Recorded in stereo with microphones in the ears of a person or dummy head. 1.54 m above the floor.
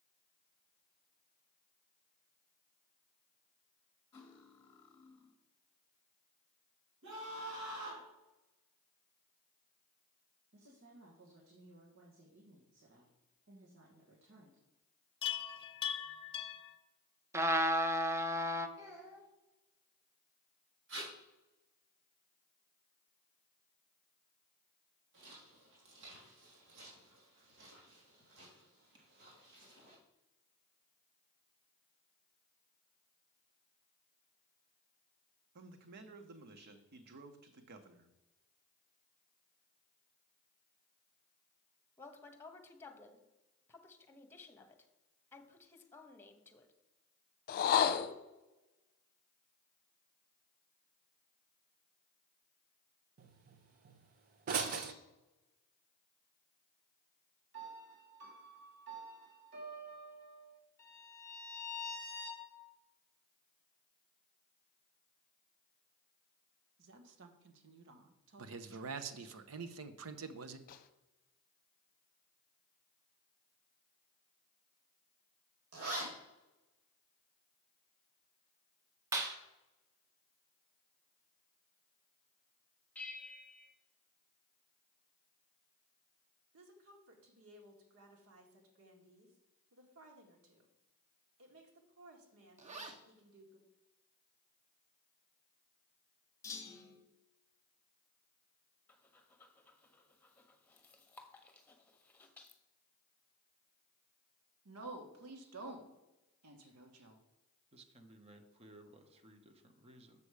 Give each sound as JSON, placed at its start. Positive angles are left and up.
{"t": 4.1, "sound": "cutlery clinking", "side_deg": 25, "distance_m": 1.1}
{"t": 7.0, "sound": "a scream", "side_deg": -70, "distance_m": 3.5}
{"t": 10.5, "sound": "a woman speaking", "side_deg": -70, "distance_m": 2.0}
{"t": 15.2, "sound": "a chime", "side_deg": 25, "distance_m": 1.0}
{"t": 17.3, "sound": "a trumpet", "side_deg": -15, "distance_m": 0.6}
{"t": 18.8, "sound": "a child speaking", "side_deg": -20, "distance_m": 3.5}
{"t": 20.9, "sound": "tape being pulled", "side_deg": -70, "distance_m": 4.5}
{"t": 25.1, "sound": "footsteps", "side_deg": -60, "distance_m": 3.0}
{"t": 28.9, "sound": "tapping", "side_deg": -25, "distance_m": 1.3}
{"t": 35.5, "sound": "a man speaking", "side_deg": -55, "distance_m": 1.0}
{"t": 42.0, "sound": "a woman speaking", "side_deg": 15, "distance_m": 1.3}
{"t": 47.5, "sound": "a whoosh", "side_deg": 50, "distance_m": 0.8}
{"t": 53.2, "sound": "a pop", "side_deg": -40, "distance_m": 0.5}
{"t": 57.5, "sound": "a piano", "side_deg": -60, "distance_m": 2.5}
{"t": 60.8, "sound": "a violin", "side_deg": 15, "distance_m": 0.9}
{"t": 66.8, "sound": "a woman speaking", "side_deg": -70, "distance_m": 1.4}
{"t": 68.4, "sound": "a man speaking", "side_deg": -75, "distance_m": 0.8}
{"t": 70.7, "sound": "a gunshot", "side_deg": 45, "distance_m": 0.8}
{"t": 75.7, "sound": "a zipper", "side_deg": -75, "distance_m": 4.0}
{"t": 79.1, "sound": "a clap", "side_deg": -15, "distance_m": 0.9}
{"t": 83.0, "sound": "a bell", "side_deg": 10, "distance_m": 0.9}
{"t": 86.5, "sound": "a woman speaking", "side_deg": -70, "distance_m": 1.9}
{"t": 92.6, "sound": "a zipper", "side_deg": -35, "distance_m": 0.9}
{"t": 96.4, "sound": "a clunk", "side_deg": 15, "distance_m": 1.4}
{"t": 98.9, "sound": "breathing", "side_deg": 10, "distance_m": 1.3}
{"t": 104.7, "sound": "a woman speaking", "side_deg": -80, "distance_m": 1.7}
{"t": 107.7, "sound": "a man speaking", "side_deg": -35, "distance_m": 1.3}